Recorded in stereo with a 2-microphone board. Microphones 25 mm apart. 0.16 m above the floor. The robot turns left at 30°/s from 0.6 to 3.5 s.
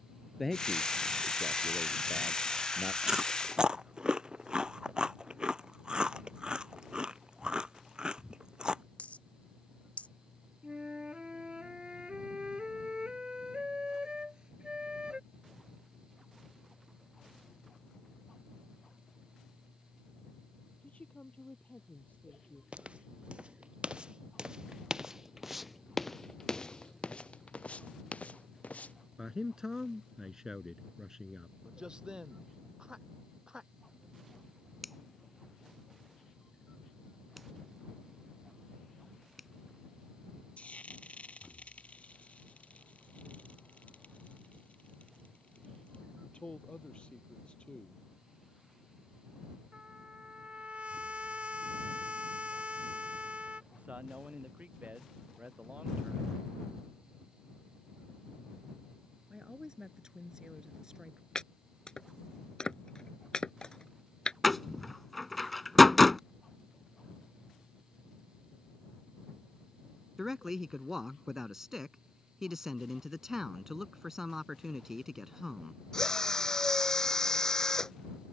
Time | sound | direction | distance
0.4 | a man speaking | 5° left (ahead or behind) | ?
3.0 | chewing | 20° right (ahead or behind) | ?
9.0 | a dropped coin | 65° left (ahead or behind) | ?
10.6 | a flute | 35° right (ahead or behind) | ?
20.8 | a woman speaking | 65° left (ahead or behind) | ?
22.7 | footsteps | 55° right (ahead or behind) | ?
29.2 | a man speaking | 25° right (ahead or behind) | ?
31.6 | a man speaking | 35° right (ahead or behind) | ?
34.8 | a finger snap | centre (ahead or behind) | ?
40.6 | frying | 65° left (ahead or behind) | ?
46.2 | a man speaking | 45° left (ahead or behind) | ?
49.7 | a trumpet | 50° right (ahead or behind) | ?
53.7 | a man speaking | 70° right (ahead or behind) | ?
59.3 | a woman speaking | 30° right (ahead or behind) | ?
61.4 | chopping | 30° left (ahead or behind) | ?
64.4 | a door slam | 5° left (ahead or behind) | ?
70.2 | a man speaking | 15° right (ahead or behind) | ?
75.9 | a drill | 25° left (ahead or behind) | ?